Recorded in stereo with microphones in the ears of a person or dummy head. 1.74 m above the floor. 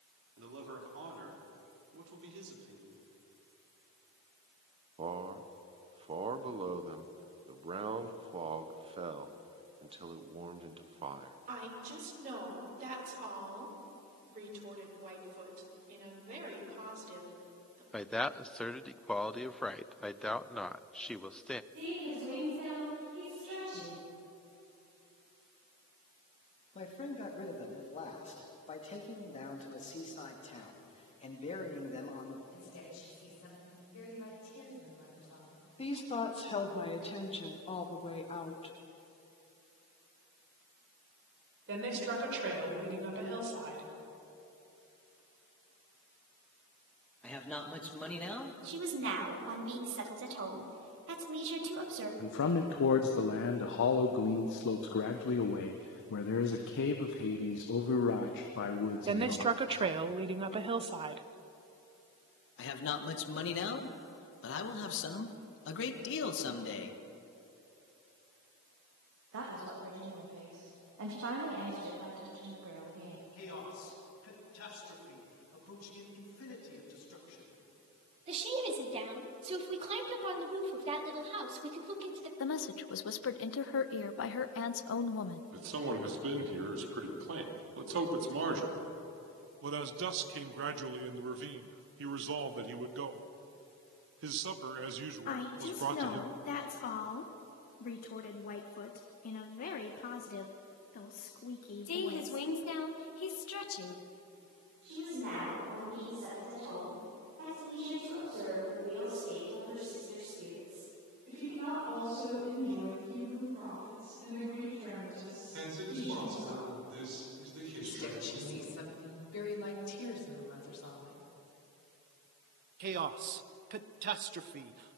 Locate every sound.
0.4 s a man speaking: 70° right (ahead or behind), 4 m
5.0 s a man speaking: 35° right (ahead or behind), 1.2 m
11.5 s a woman speaking: 40° right (ahead or behind), 6 m
17.9 s a man speaking: 5° left (ahead or behind), 0.6 m
21.7 s a woman speaking: 70° right (ahead or behind), 9.5 m
26.8 s a man speaking: 35° left (ahead or behind), 2.5 m
32.5 s a woman speaking: 75° left (ahead or behind), 8.5 m
35.8 s a woman speaking: 30° left (ahead or behind), 1.9 m
41.7 s a woman speaking: 65° right (ahead or behind), 5.5 m
47.2 s a man speaking: 10° left (ahead or behind), 2 m
48.6 s a woman speaking: 70° right (ahead or behind), 3 m
52.2 s a man speaking: 60° left (ahead or behind), 1.2 m
59.1 s a woman speaking: 30° right (ahead or behind), 0.9 m
62.6 s a man speaking: 65° left (ahead or behind), 1.7 m
69.3 s a woman speaking: 75° right (ahead or behind), 3 m
73.3 s a man speaking: 85° left, 9.5 m
78.3 s a woman speaking: 30° right (ahead or behind), 3 m
82.4 s a woman speaking: 70° left (ahead or behind), 1.3 m
85.5 s a man speaking: 70° right (ahead or behind), 3 m
89.6 s a man speaking: 65° right (ahead or behind), 1.2 m
95.3 s a woman speaking: 45° left (ahead or behind), 1.3 m
101.8 s a woman speaking: 80° left, 1.9 m
104.8 s a woman speaking: 65° right (ahead or behind), 8.5 m
111.3 s a woman speaking: 40° right (ahead or behind), 9 m
115.5 s a man speaking: 75° right (ahead or behind), 7.5 m
117.8 s a woman speaking: 90° left, 5.5 m
122.8 s a man speaking: 45° right (ahead or behind), 0.8 m